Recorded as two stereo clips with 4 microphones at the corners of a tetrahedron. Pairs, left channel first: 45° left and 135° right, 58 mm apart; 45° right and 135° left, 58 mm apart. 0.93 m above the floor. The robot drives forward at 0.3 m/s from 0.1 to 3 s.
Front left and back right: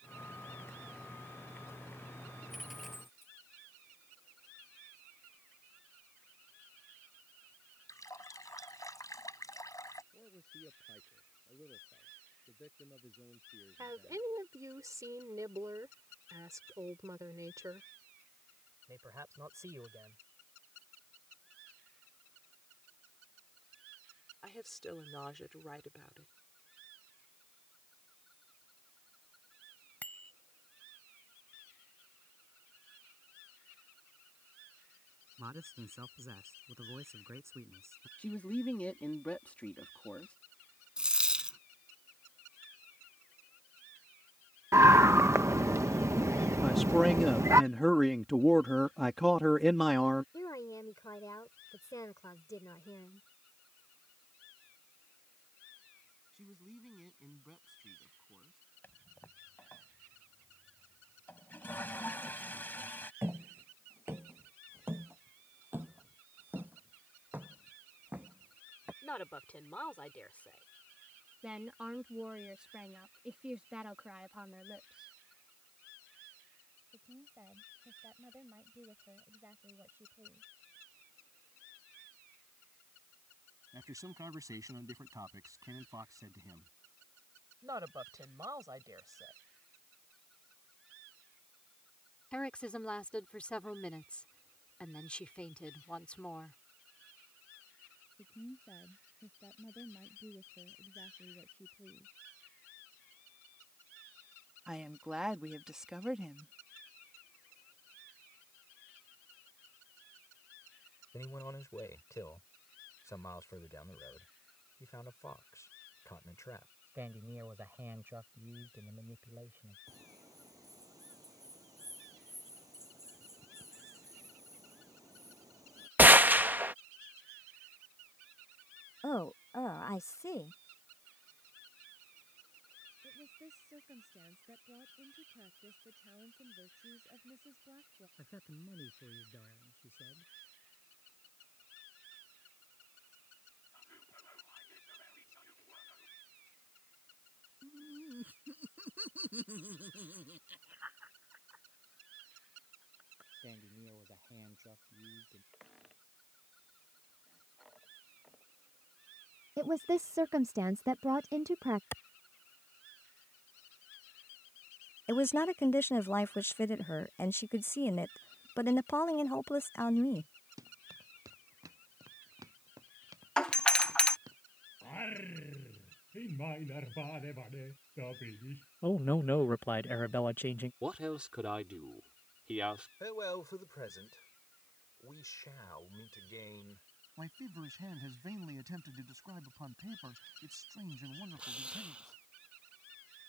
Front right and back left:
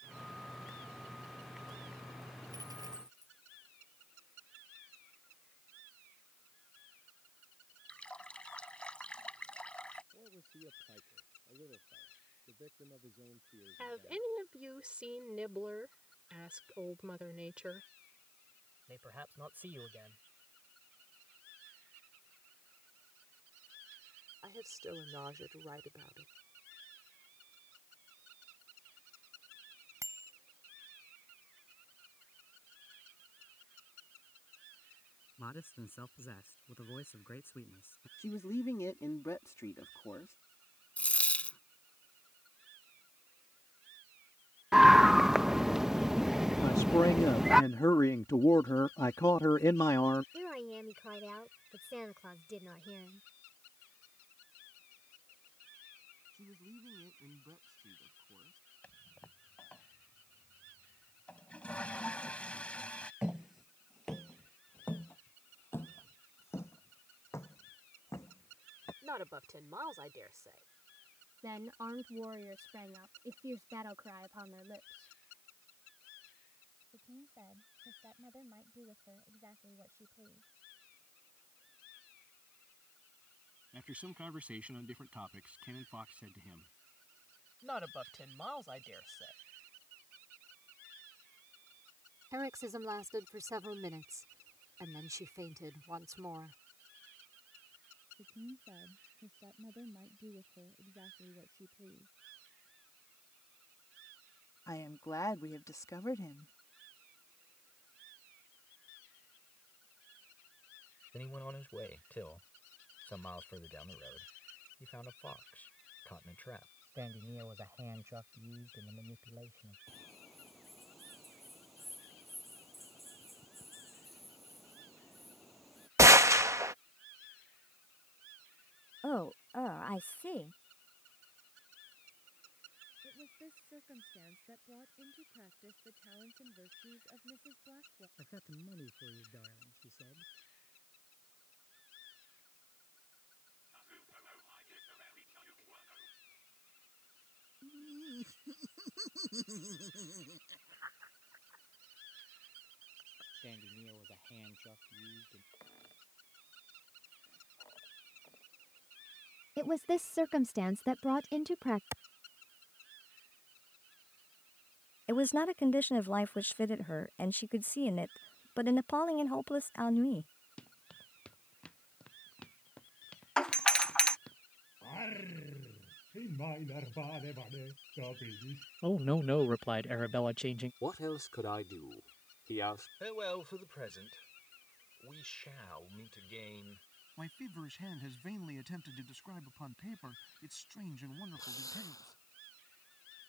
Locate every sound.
2.5 s a dropped coin: 135° left
7.9 s a running tap: 25° left
10.1 s a man speaking: 125° left
13.8 s a woman speaking: 155° right
18.9 s a man speaking: 165° right
24.4 s a woman speaking: 130° left
30.0 s a bicycle bell: 105° left
35.4 s a man speaking: 100° right
38.2 s a man speaking: 20° right
41.0 s a dropped coin: 80° right
44.7 s a scream: 145° right
46.6 s a man speaking: 45° right
50.3 s a woman speaking: 45° left
56.3 s a man speaking: 140° left
58.8 s a toilet flushing: 10° left
63.2 s footsteps: 160° right; by 68.9 s 75° right
69.0 s a woman speaking: 110° left
71.4 s a woman speaking: 150° left
76.9 s a woman speaking: 175° left
83.7 s a man speaking: 155° right
87.6 s a woman speaking: 135° right
92.3 s a woman speaking: 115° left
98.2 s a woman speaking: 110° left
104.7 s a woman speaking: 55° right
111.1 s a man speaking: 15° left
116.9 s a man speaking: 175° left
119.9 s a bird: 135° right
126.0 s a gunshot: 165° left
129.0 s a woman speaking: 15° left
133.0 s a woman speaking: 160° right
138.2 s a man speaking: 5° right
143.7 s whispering: 70° left
147.6 s laughter: 165° left
153.3 s a man speaking: 145° right
155.5 s a squeak: 50° right
159.6 s a woman speaking: 140° right
161.9 s a clap: 90° left
165.1 s a woman speaking: 5° left
170.6 s running footsteps: 115° right
173.4 s a doorbell: straight ahead
174.8 s singing: 15° right
178.8 s a man speaking: 25° left
180.8 s a man speaking: 65° right
183.0 s a man speaking: 30° left
187.2 s a man speaking: 135° right
191.3 s a drill: 65° right